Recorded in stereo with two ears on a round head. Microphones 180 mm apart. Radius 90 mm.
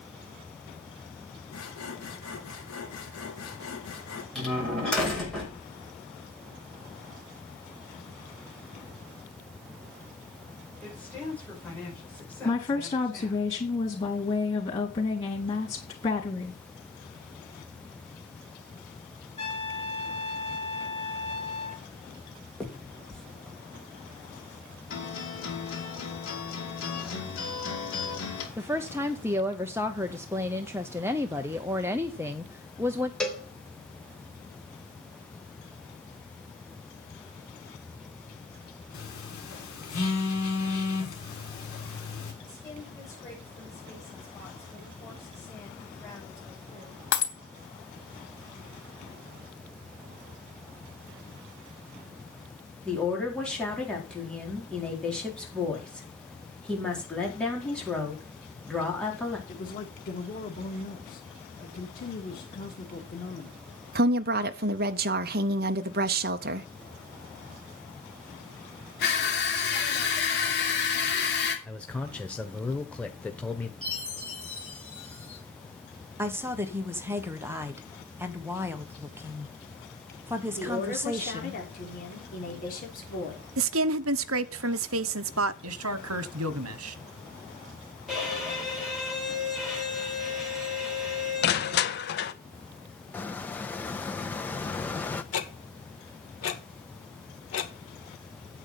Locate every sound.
1.5 s sawing: 85° left, 3 m
4.3 s a door slam: 5° left (ahead or behind), 6.5 m
10.8 s a woman speaking: 10° left (ahead or behind), 6 m
12.4 s a woman speaking: 30° left (ahead or behind), 3 m
19.4 s a trumpet: 30° left (ahead or behind), 4 m
22.6 s a finger snap: 5° left (ahead or behind), 2 m
24.9 s a guitar: 75° left (ahead or behind), 5 m
28.6 s a woman speaking: 10° right (ahead or behind), 0.8 m
33.2 s a cowbell: 5° left (ahead or behind), 3 m
38.9 s a phone buzzing: 80° left, 6 m
42.4 s a woman speaking: 10° left (ahead or behind), 8 m
47.1 s breaking glass: 55° left (ahead or behind), 3 m
52.9 s a woman speaking: 5° left (ahead or behind), 4.5 m
59.5 s a man speaking: 40° left (ahead or behind), 1.8 m
64.0 s a woman speaking: 50° right (ahead or behind), 0.7 m
69.0 s crushing: 55° left (ahead or behind), 2.5 m
71.7 s a man speaking: 5° left (ahead or behind), 1.0 m
73.8 s a chime: 5° left (ahead or behind), 7.5 m
76.2 s a woman speaking: 10° right (ahead or behind), 1.3 m
80.5 s a woman speaking: 45° left (ahead or behind), 5 m
83.6 s a woman speaking: 75° right (ahead or behind), 0.8 m
85.6 s a man speaking: 85° right, 1.2 m
88.1 s a violin: centre (ahead or behind), 7 m
91.4 s crushing: 55° left (ahead or behind), 0.9 m
93.1 s a squeak: 10° left (ahead or behind), 0.7 m
95.3 s ticking: 80° left, 1.8 m